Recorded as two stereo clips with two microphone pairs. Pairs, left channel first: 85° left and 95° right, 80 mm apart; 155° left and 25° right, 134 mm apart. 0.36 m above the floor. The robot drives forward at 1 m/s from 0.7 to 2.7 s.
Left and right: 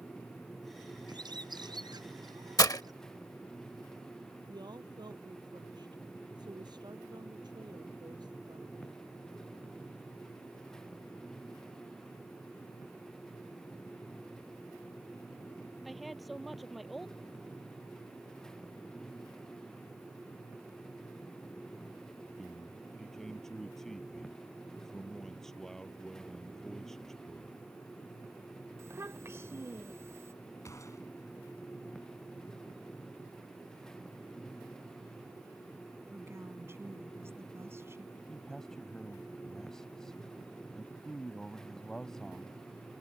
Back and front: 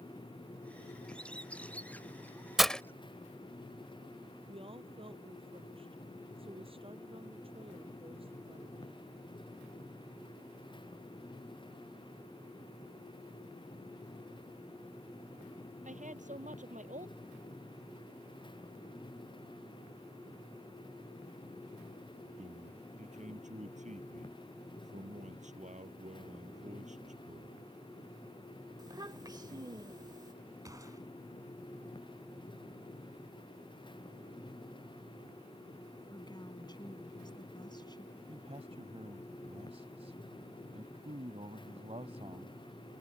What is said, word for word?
We all felt refreshed, so we started on the trail voiced by wind. I had so much of my old to a teepee from whence loud wailing voices broke. Puppy! Her gown true as the bus cheek. He pestered her with caresses and cooed over his love song.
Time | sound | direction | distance
1.1 | a bird | 120° right | ?
2.6 | breaking glass | 60° left | ?
4.5 | a woman speaking | 70° right | ?
15.8 | a woman speaking | 5° right | ?
22.4 | a man speaking | straight ahead | ?
28.8 | a child speaking | 70° right | ?
30.6 | a gunshot | 40° left | ?
36.1 | a woman speaking | 150° right | ?
38.3 | a man speaking | straight ahead | ?